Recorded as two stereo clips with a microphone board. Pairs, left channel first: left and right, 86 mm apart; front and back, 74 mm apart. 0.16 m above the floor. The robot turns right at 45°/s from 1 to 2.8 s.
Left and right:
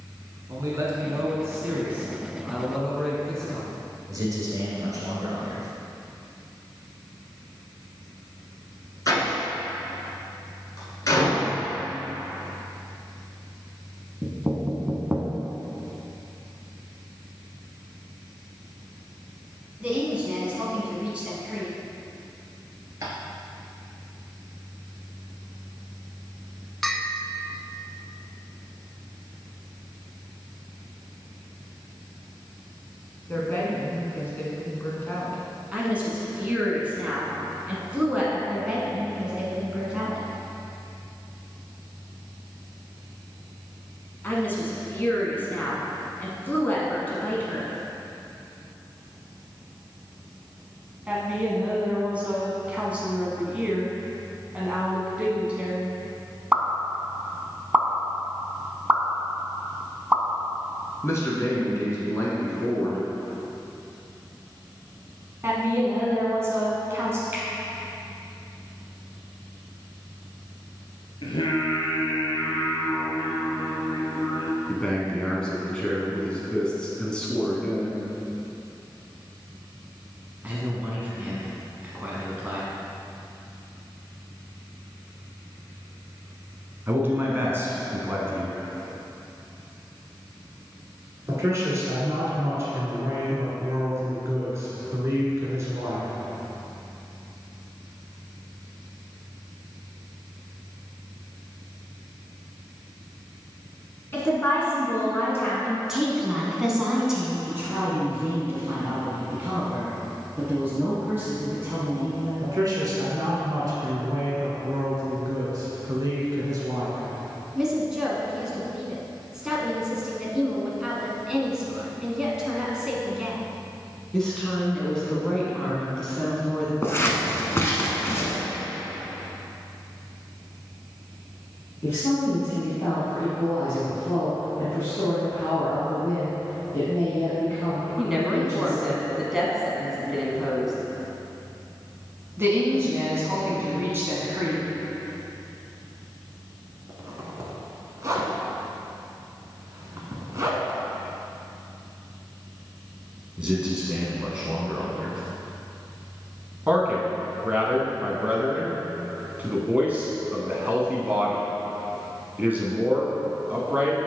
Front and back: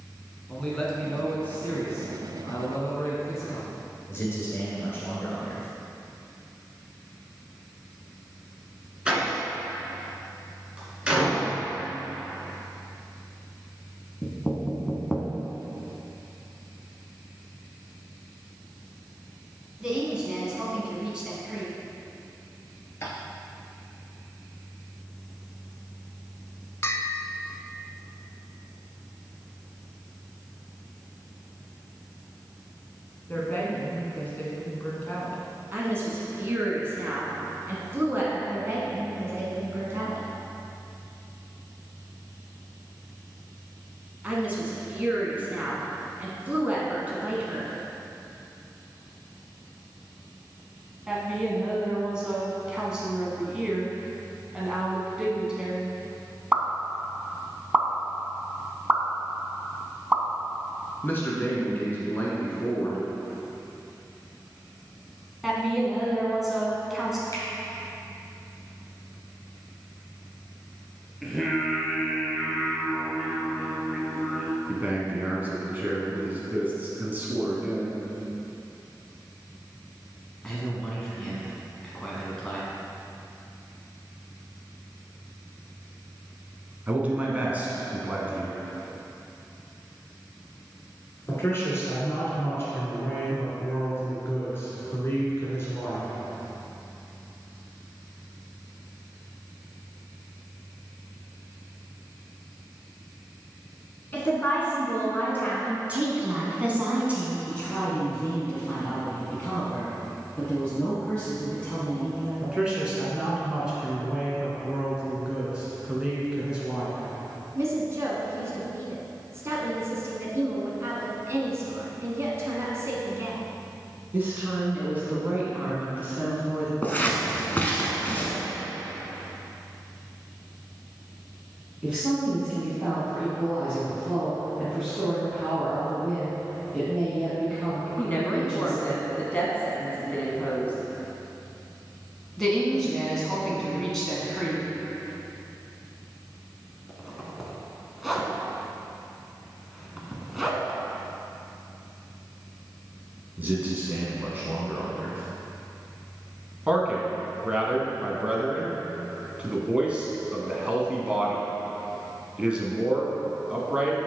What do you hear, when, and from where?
0.5 s a man speaking: 70° right, 1.3 m; by 3.7 s 10° left, 1.3 m
4.1 s a man speaking: 55° right, 2 m
9.1 s a door slam: 110° left, 1.4 m
14.2 s knocking: 45° right, 0.7 m
19.8 s a woman speaking: 130° right, 1.6 m
23.0 s tapping: 50° right, 1.0 m
26.8 s a bell: 5° left, 0.5 m
33.3 s a woman speaking: 45° left, 1.4 m
35.7 s a woman speaking: 155° right, 1.4 m
38.5 s a woman speaking: 160° right, 1.7 m
44.2 s a woman speaking: 135° left, 1.2 m
51.1 s a woman speaking: 125° right, 1.1 m
56.5 s a pop: 135° right, 0.7 m
61.0 s a man speaking: 50° left, 1.4 m
65.4 s a woman speaking: 95° right, 1.4 m
67.3 s a finger snap: 25° right, 2 m
71.2 s singing: 90° left, 1.0 m
74.7 s a man speaking: 155° left, 1.2 m
80.4 s a man speaking: 70° right, 1.1 m
86.9 s a man speaking: 130° right, 1.2 m
91.3 s a man speaking: 45° right, 2 m
104.1 s a woman speaking: 45° left, 1.9 m
105.9 s a woman speaking: 165° right, 1.2 m
107.4 s a man speaking: 50° right, 1.4 m
112.4 s a man speaking: 105° right, 1.4 m
117.5 s a woman speaking: 170° right, 1.2 m
124.1 s a woman speaking: 160° left, 1.2 m
126.8 s scissors: 50° left, 0.9 m
131.8 s a woman speaking: 110° left, 1.6 m
138.0 s a woman speaking: 10° right, 1.0 m
142.4 s a woman speaking: 75° right, 1.8 m
146.9 s a zipper: 95° right, 1.1 m
153.4 s a man speaking: 155° right, 1.1 m
156.7 s a man speaking: 130° right, 1.0 m